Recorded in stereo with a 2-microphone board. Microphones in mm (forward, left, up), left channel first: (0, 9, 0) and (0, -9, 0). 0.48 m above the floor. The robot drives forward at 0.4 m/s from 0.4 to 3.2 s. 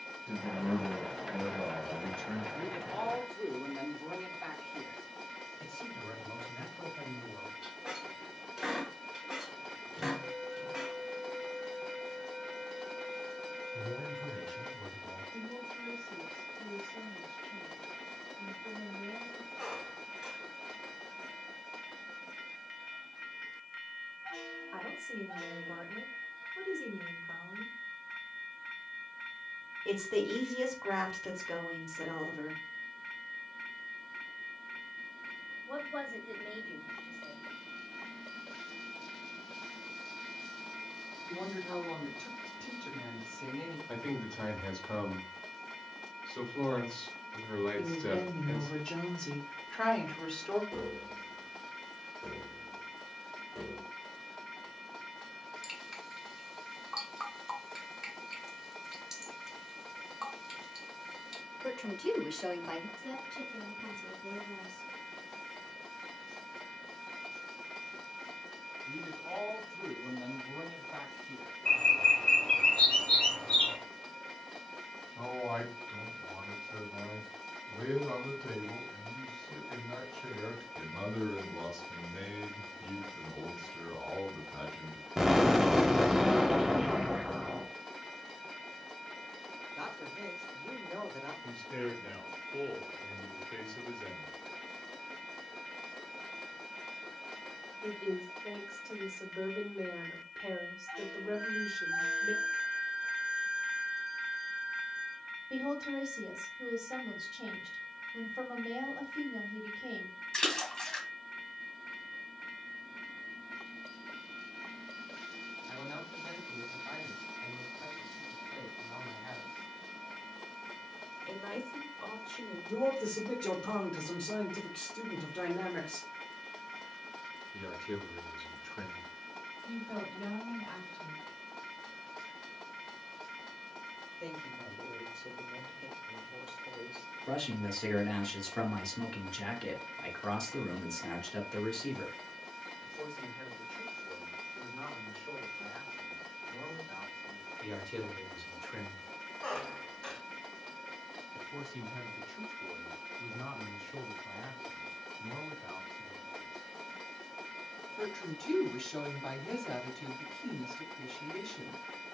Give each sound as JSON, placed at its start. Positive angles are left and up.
{"t": 0.3, "sound": "a man speaking", "side_deg": 65, "distance_m": 1.8}
{"t": 2.5, "sound": "a man speaking", "side_deg": 5, "distance_m": 0.9}
{"t": 5.6, "sound": "a man speaking", "side_deg": 50, "distance_m": 1.9}
{"t": 7.6, "sound": "a squeak", "side_deg": -10, "distance_m": 1.1}
{"t": 10.2, "sound": "a flute", "side_deg": 15, "distance_m": 1.1}
{"t": 13.7, "sound": "a man speaking", "side_deg": 60, "distance_m": 2.5}
{"t": 15.3, "sound": "a woman speaking", "side_deg": 50, "distance_m": 2.0}
{"t": 19.6, "sound": "a squeak", "side_deg": -15, "distance_m": 1.5}
{"t": 24.7, "sound": "a woman speaking", "side_deg": -10, "distance_m": 1.4}
{"t": 29.9, "sound": "a woman speaking", "side_deg": -15, "distance_m": 0.8}
{"t": 35.7, "sound": "a woman speaking", "side_deg": 50, "distance_m": 2.0}
{"t": 41.2, "sound": "a woman speaking", "side_deg": 65, "distance_m": 2.0}
{"t": 43.9, "sound": "a man speaking", "side_deg": 50, "distance_m": 1.8}
{"t": 47.8, "sound": "a woman speaking", "side_deg": 45, "distance_m": 1.3}
{"t": 50.7, "sound": "tapping", "side_deg": 5, "distance_m": 1.8}
{"t": 55.6, "sound": "dripping", "side_deg": -15, "distance_m": 1.3}
{"t": 61.6, "sound": "a woman speaking", "side_deg": 15, "distance_m": 0.7}
{"t": 63.0, "sound": "a woman speaking", "side_deg": 40, "distance_m": 1.9}
{"t": 68.9, "sound": "a man speaking", "side_deg": 25, "distance_m": 1.3}
{"t": 71.7, "sound": "a bird", "side_deg": 65, "distance_m": 1.0}
{"t": 75.2, "sound": "a man speaking", "side_deg": 25, "distance_m": 2.0}
{"t": 80.8, "sound": "a man speaking", "side_deg": 5, "distance_m": 2.5}
{"t": 85.2, "sound": "an explosion", "side_deg": -5, "distance_m": 0.8}
{"t": 89.8, "sound": "a man speaking", "side_deg": -15, "distance_m": 0.7}
{"t": 91.4, "sound": "a man speaking", "side_deg": 40, "distance_m": 1.2}
{"t": 97.8, "sound": "a woman speaking", "side_deg": -10, "distance_m": 1.1}
{"t": 101.3, "sound": "a violin", "side_deg": -30, "distance_m": 0.7}
{"t": 105.5, "sound": "a woman speaking", "side_deg": -20, "distance_m": 1.4}
{"t": 110.3, "sound": "a splash", "side_deg": 40, "distance_m": 1.3}
{"t": 115.7, "sound": "a man speaking", "side_deg": 55, "distance_m": 2.5}
{"t": 121.3, "sound": "a woman speaking", "side_deg": 40, "distance_m": 1.1}
{"t": 122.7, "sound": "a man speaking", "side_deg": 50, "distance_m": 1.5}
{"t": 127.5, "sound": "a man speaking", "side_deg": 25, "distance_m": 1.2}
{"t": 129.7, "sound": "a woman speaking", "side_deg": 30, "distance_m": 2.0}
{"t": 134.2, "sound": "a woman speaking", "side_deg": -20, "distance_m": 1.4}
{"t": 137.3, "sound": "a man speaking", "side_deg": 30, "distance_m": 1.0}
{"t": 142.8, "sound": "a man speaking", "side_deg": 65, "distance_m": 1.5}
{"t": 147.6, "sound": "a man speaking", "side_deg": 5, "distance_m": 1.4}
{"t": 149.4, "sound": "a squeak", "side_deg": 55, "distance_m": 1.8}
{"t": 151.3, "sound": "a man speaking", "side_deg": -10, "distance_m": 0.7}
{"t": 158.0, "sound": "a woman speaking", "side_deg": 25, "distance_m": 0.9}